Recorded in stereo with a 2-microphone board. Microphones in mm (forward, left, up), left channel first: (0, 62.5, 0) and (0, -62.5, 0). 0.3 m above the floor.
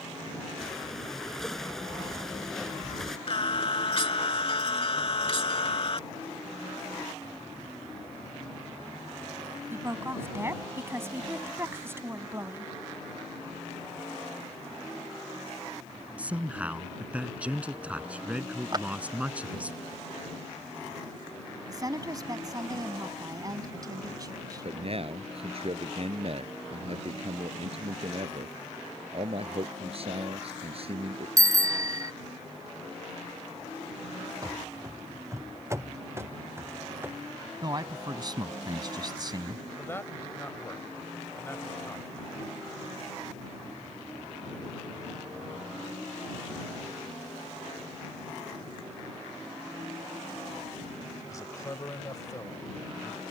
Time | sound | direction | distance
0.6 | breathing | 5° left (ahead or behind) | ?
3.3 | singing | 45° left (ahead or behind) | ?
9.7 | a woman speaking | 20° right (ahead or behind) | ?
16.2 | a man speaking | 10° right (ahead or behind) | ?
18.7 | a clap | 35° right (ahead or behind) | ?
21.7 | a woman speaking | 30° right (ahead or behind) | ?
24.6 | a man speaking | 50° right (ahead or behind) | ?
31.4 | a bicycle bell | 30° right (ahead or behind) | ?
34.4 | running footsteps | 25° right (ahead or behind) | ?
37.6 | a man speaking | 35° right (ahead or behind) | ?
39.8 | a man speaking | 20° left (ahead or behind) | ?
51.3 | a man speaking | 25° left (ahead or behind) | ?